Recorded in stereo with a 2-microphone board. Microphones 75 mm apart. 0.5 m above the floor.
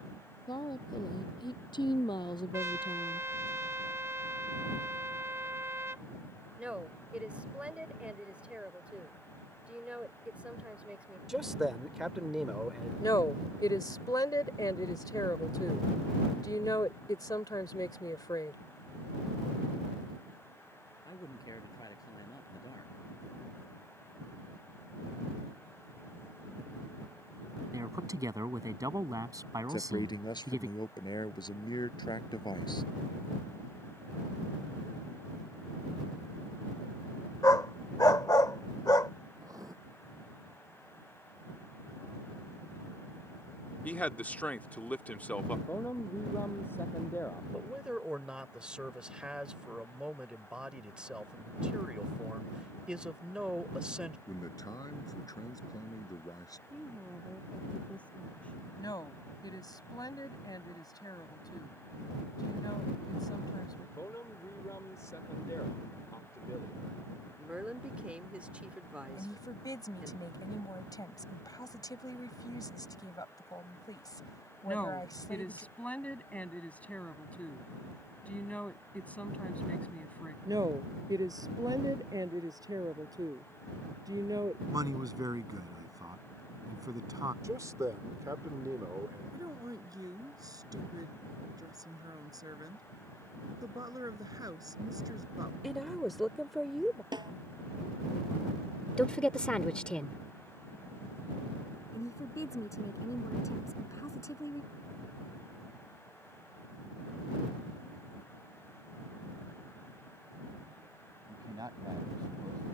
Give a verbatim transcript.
Far up the lake, eighteen miles above the town. No, it is splendid and it is terrible too. Do you know, it, it sometimes makes me... Just then, Captain Nemo and... No, it is splendid and it is terrible too. Do you know, it, it sometimes makes me afraid. I wouldn't care to try to climb up in the dark. They are put together with a double-lap spiral separating seam. Separating us from the open air was a mere tract of ice. He had the strength to lift himself up. Bonum virum secundera. But whether or not the service has for a moment embodied itself in material form is of no essential. When the time for transplanting the rice. You, however, did this much. No, it is splendid and it is terrible too. Do you know it sometimes with bonum virum secundera octability. Merlin became his chief advisor. And he forbids me to make any more attempts and positively refuses to give up the Golden Fleece. No, I it is splendid and it is terrible too. Do you know it, it sometimes makes me afraid? No, it is splendid and it is terrible too. Do you know it... Money was very good, I thought. And for the time... Just then, Captain Nemo and... I don't want you, stupid, addressing her own servant. The butler of the house, Mister's butler. And I was looking for you. Don't forget the sandwich tin. And he forbids me to make any more attempts and positively... Re you cannot manage.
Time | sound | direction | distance
0.5 | a woman speaking | 80° left | ?
2.5 | a trumpet | 35° right (ahead or behind) | ?
6.6 | a woman speaking | 15° right (ahead or behind) | ?
11.3 | a man speaking | 5° right (ahead or behind) | ?
13.0 | a woman speaking | 60° left (ahead or behind) | ?
21.1 | a man speaking | 60° left (ahead or behind) | ?
27.7 | a man speaking | 50° right (ahead or behind) | ?
29.7 | a man speaking | 80° left | ?
37.4 | a dog barking | 55° left (ahead or behind) | ?
39.4 | writing | 55° right (ahead or behind) | ?
43.8 | a man speaking | 20° left (ahead or behind) | ?
45.7 | a man speaking | 30° left (ahead or behind) | ?
47.5 | a man speaking | 10° right (ahead or behind) | ?
54.3 | a man speaking | 55° left (ahead or behind) | ?
56.7 | a woman speaking | 15° left (ahead or behind) | ?
58.8 | a woman speaking | 60° left (ahead or behind) | ?
63.9 | a man speaking | 45° left (ahead or behind) | ?
67.4 | a woman speaking | 15° right (ahead or behind) | ?
69.2 | a woman speaking | 60° left (ahead or behind) | ?
74.7 | a woman speaking | 20° left (ahead or behind) | ?
80.5 | a woman speaking | 60° right (ahead or behind) | ?
84.7 | a man speaking | 60° right (ahead or behind) | ?
87.4 | a man speaking | 50° right (ahead or behind) | ?
89.3 | a woman speaking | 60° right (ahead or behind) | ?
95.6 | a woman speaking | centre (ahead or behind) | ?
97.1 | a snare drum | 80° right | ?
99.0 | a woman speaking | 15° left (ahead or behind) | ?
101.9 | a woman speaking | 45° left (ahead or behind) | ?
111.3 | a man speaking | 65° right (ahead or behind) | ?